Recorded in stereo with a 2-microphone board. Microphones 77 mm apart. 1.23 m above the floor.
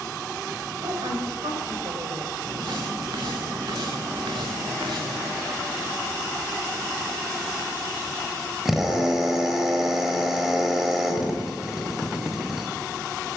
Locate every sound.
0.8 s a woman speaking: 80° right, 6 m; by 2.3 s 85° right, 5 m
2.4 s footsteps: 70° right (ahead or behind), 5 m; by 5.3 s 75° right (ahead or behind), 5.5 m
8.7 s a drill: 5° right (ahead or behind), 4 m